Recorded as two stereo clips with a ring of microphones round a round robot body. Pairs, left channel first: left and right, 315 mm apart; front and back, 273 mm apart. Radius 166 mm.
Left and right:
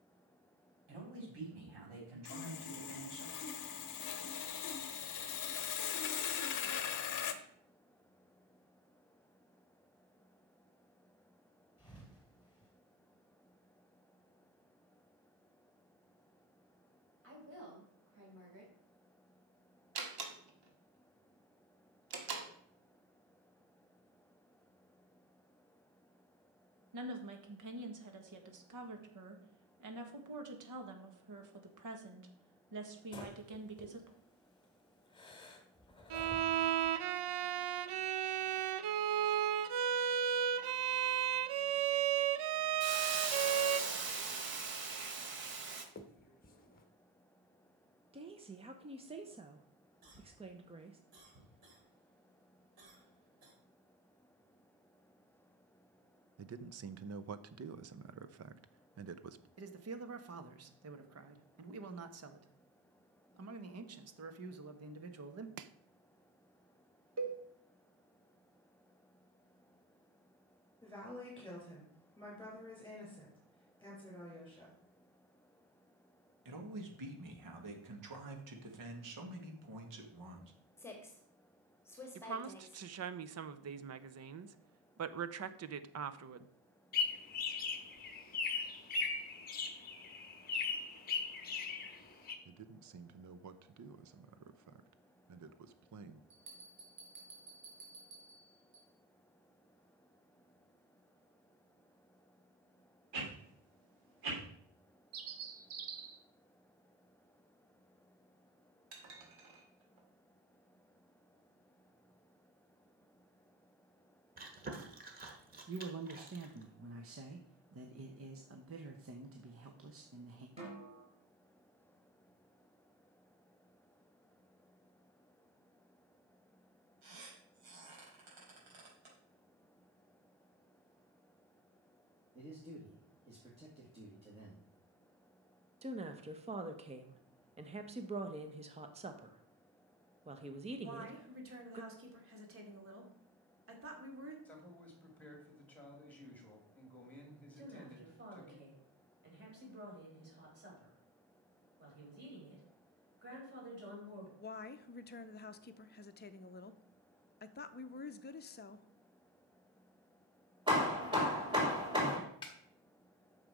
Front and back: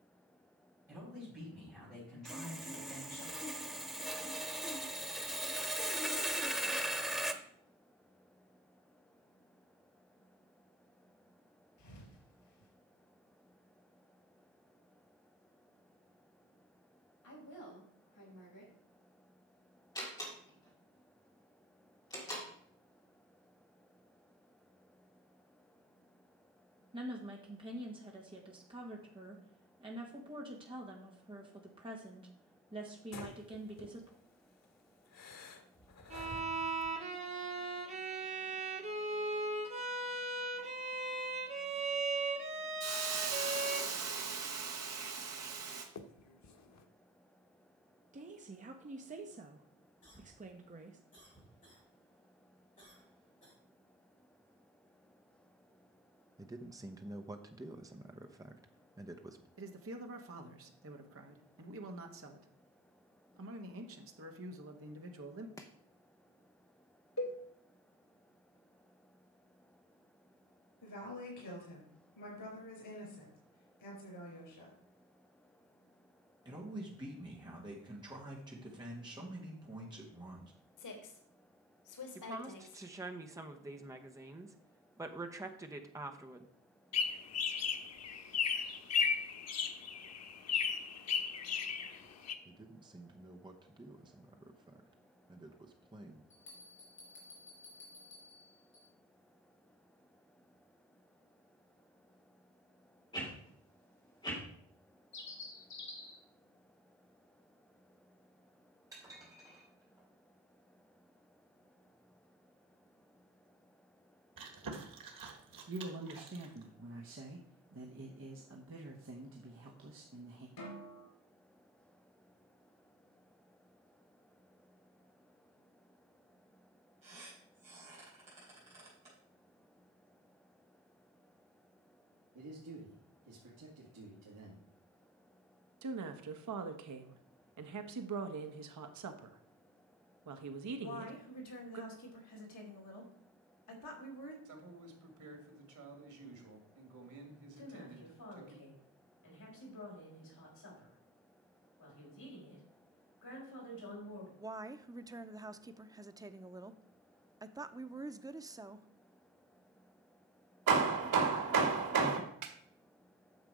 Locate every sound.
0.9 s a man speaking: 100° right, 5.5 m; by 3.2 s 85° right, 5 m
2.2 s sawing: 90° left, 0.8 m
11.8 s a thud: 15° left, 3 m
17.2 s a woman speaking: 40° right, 6 m
19.9 s a door slam: 80° right, 1.8 m
26.9 s a woman speaking: 110° right, 1.7 m
33.1 s breathing: 15° left, 1.2 m
36.1 s a violin: 110° right, 0.6 m
42.8 s a hiss: 140° right, 1.2 m
46.0 s a finger snap: 25° left, 0.9 m
48.1 s a woman speaking: 145° right, 0.8 m
50.0 s a cough: 70° right, 4 m
56.4 s a man speaking: 105° right, 0.7 m
59.6 s a man speaking: 135° right, 1.1 m
65.6 s chopping: 75° right, 0.6 m
67.2 s a cowbell: 45° right, 1.4 m
70.8 s a woman speaking: 5° left, 4.5 m
76.5 s a man speaking: 105° right, 2.0 m
80.8 s a woman speaking: 5° left, 1.6 m
82.2 s a woman speaking: 105° right, 0.7 m
86.9 s a bird: 25° left, 0.9 m
92.5 s a man speaking: 110° right, 0.8 m
96.3 s a bell: 55° right, 4 m
103.1 s a whoosh: 75° right, 3.5 m
105.1 s a bird: 50° right, 0.7 m
108.9 s dishes clattering: 100° right, 2 m
114.4 s chewing: 155° right, 1.3 m
115.7 s a man speaking: 135° right, 0.9 m
120.6 s a snare drum: 20° right, 4 m
127.0 s a squeak: 110° right, 4.5 m
132.3 s a man speaking: 160° right, 2.0 m
135.8 s a woman speaking: 160° right, 1.0 m
140.8 s a woman speaking: 40° right, 2.5 m
144.4 s a man speaking: 175° left, 3 m
147.6 s a woman speaking: 30° right, 5 m
154.4 s a woman speaking: 110° left, 0.7 m
160.7 s hammering: 165° right, 3 m
162.4 s a snare drum: 165° left, 1.4 m